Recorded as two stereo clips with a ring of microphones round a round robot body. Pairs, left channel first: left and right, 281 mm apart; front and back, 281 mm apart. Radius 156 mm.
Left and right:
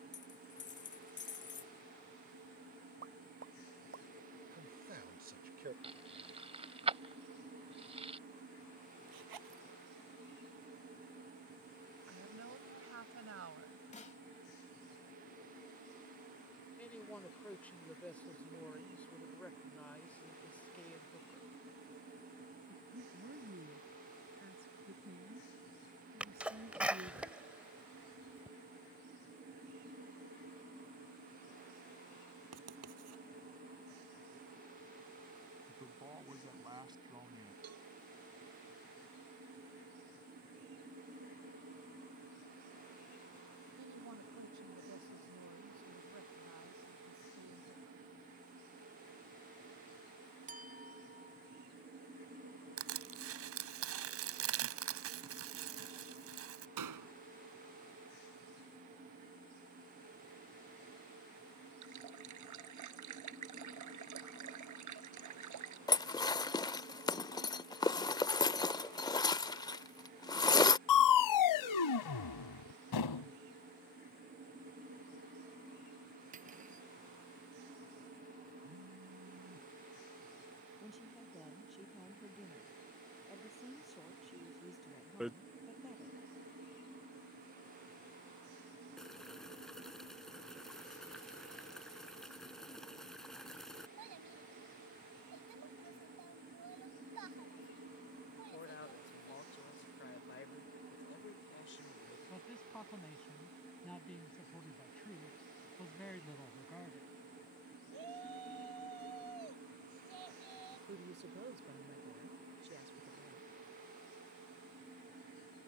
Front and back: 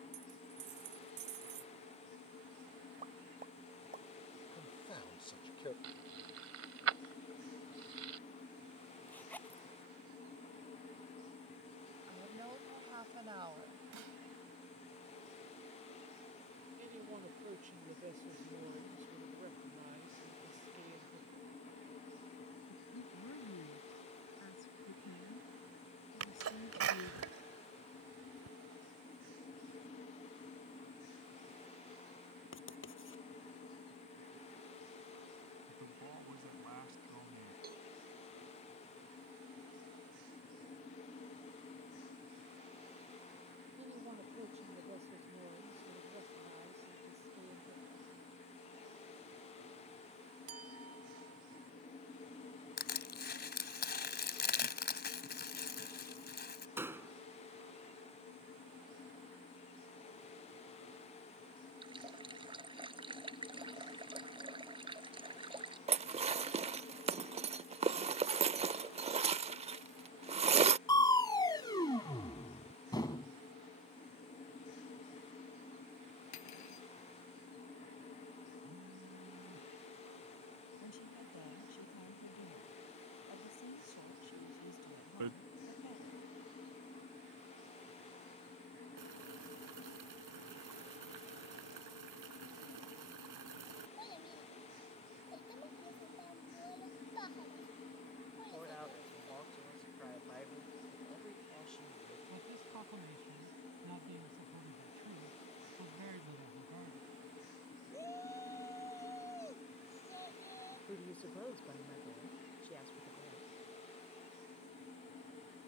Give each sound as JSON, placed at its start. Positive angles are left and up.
{"t": 0.1, "sound": "a dropped coin", "azimuth_deg": 140}
{"t": 3.0, "sound": "a pop", "azimuth_deg": -125}
{"t": 4.5, "sound": "a man speaking", "azimuth_deg": -60}
{"t": 5.8, "sound": "keys jangling", "azimuth_deg": -155}
{"t": 9.1, "sound": "a zipper", "azimuth_deg": -85}
{"t": 12.1, "sound": "a woman speaking", "azimuth_deg": -110}
{"t": 13.9, "sound": "a snare drum", "azimuth_deg": 155}
{"t": 16.8, "sound": "a man speaking", "azimuth_deg": 170}
{"t": 22.7, "sound": "a woman speaking", "azimuth_deg": -30}
{"t": 26.2, "sound": "a sneeze", "azimuth_deg": -175}
{"t": 32.5, "sound": "writing", "azimuth_deg": -45}
{"t": 35.7, "sound": "a man speaking", "azimuth_deg": -165}
{"t": 37.6, "sound": "a cowbell", "azimuth_deg": -120}
{"t": 43.8, "sound": "a man speaking", "azimuth_deg": -110}
{"t": 50.5, "sound": "a clink", "azimuth_deg": -150}
{"t": 52.8, "sound": "crushing", "azimuth_deg": -50}
{"t": 56.8, "sound": "a door slam", "azimuth_deg": -100}
{"t": 61.8, "sound": "a running tap", "azimuth_deg": -105}
{"t": 65.9, "sound": "dishes clattering", "azimuth_deg": 150}
{"t": 70.9, "sound": "crushing", "azimuth_deg": 80}
{"t": 76.3, "sound": "cutlery clinking", "azimuth_deg": -25}
{"t": 78.6, "sound": "a phone buzzing", "azimuth_deg": -130}
{"t": 80.8, "sound": "a woman speaking", "azimuth_deg": 0}
{"t": 85.2, "sound": "hammering", "azimuth_deg": 180}
{"t": 89.0, "sound": "boiling", "azimuth_deg": 180}
{"t": 94.0, "sound": "a child speaking", "azimuth_deg": -70}
{"t": 98.3, "sound": "a man speaking", "azimuth_deg": 85}
{"t": 102.3, "sound": "a man speaking", "azimuth_deg": 175}
{"t": 107.9, "sound": "a shout", "azimuth_deg": -80}
{"t": 110.9, "sound": "a woman speaking", "azimuth_deg": -80}